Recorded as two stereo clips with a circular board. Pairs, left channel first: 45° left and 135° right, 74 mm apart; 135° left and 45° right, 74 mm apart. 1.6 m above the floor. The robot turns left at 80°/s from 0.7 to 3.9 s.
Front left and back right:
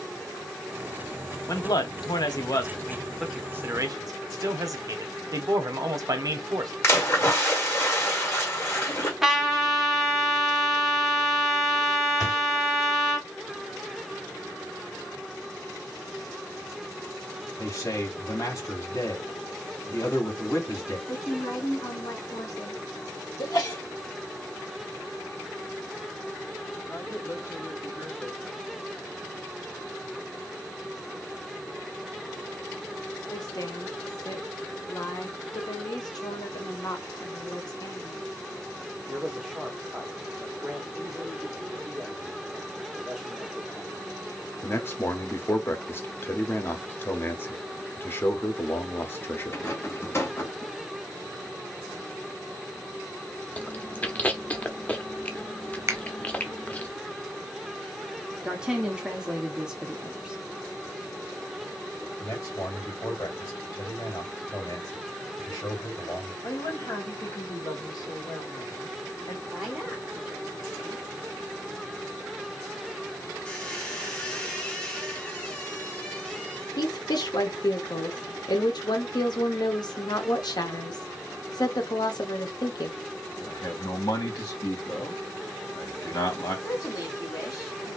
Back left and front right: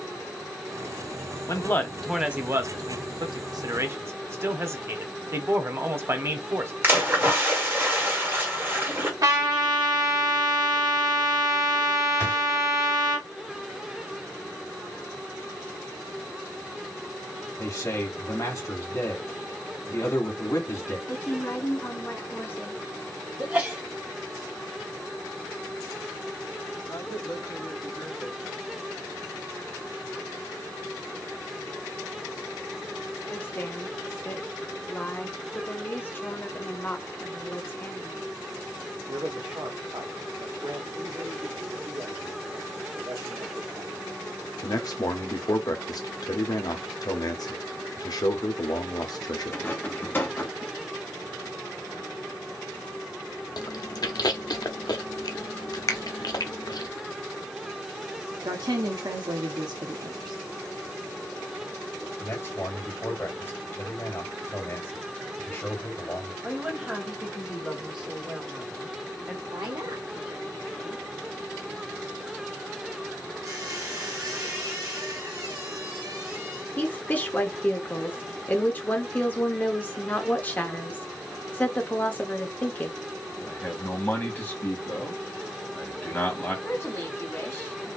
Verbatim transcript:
When Blood, torn as he was between conflicting considerations, still hesitated, they bore him almost by main force. They say the master is dead. The other with the whip is dead. What's he riding on white horses? They stand, sit, lie, with the knees drawn up in a knot and the legs hanging. There was a sharp cut that ran easily between the edges. The next morning before breakfast, Teddy ran off to tell Nancy, to show her the long-lost treasure. D'Artagnan translated these for the others. The next morning before breakfast, Teddy ran off to tell Nancy, to show her the long... On one hand, because you love me so well, and why not? These fish-wife vehicles, in which one feels one knows not what shadows, set the philosopher to thinking. I have no money to speak of. I do not like... Certainly, if you wish.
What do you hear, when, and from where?
1.5 s a man speaking: 95° left, 0.8 m; by 6.7 s 100° right, 0.8 m
6.8 s a splash: 5° left, 1.9 m
9.2 s a trumpet: 50° right, 1.2 m
12.2 s a thud: 80° left, 2.5 m
17.6 s a man speaking: 90° left, 2 m
21.1 s a woman speaking: 70° left, 2 m
23.4 s a sneeze: 20° left, 0.9 m
26.9 s a woman speaking: 95° left, 1.7 m
33.3 s a woman speaking: 70° left, 1.0 m
39.1 s a man speaking: 50° right, 1.3 m
44.6 s a man speaking: 105° left, 0.8 m
49.5 s a rattle: 80° left, 1.0 m
53.6 s chewing: 115° left, 0.6 m
55.9 s a finger snap: 175° left, 0.6 m
58.4 s a woman speaking: 55° right, 0.7 m
62.2 s a man speaking: 80° left, 2.5 m
66.4 s a woman speaking: 30° left, 1.7 m
69.5 s a woman speaking: 60° right, 1.1 m
73.5 s a squeak: 25° right, 1.3 m
76.8 s a woman speaking: 65° left, 0.8 m
83.4 s a man speaking: 70° left, 2 m
86.7 s a woman speaking: 80° left, 2 m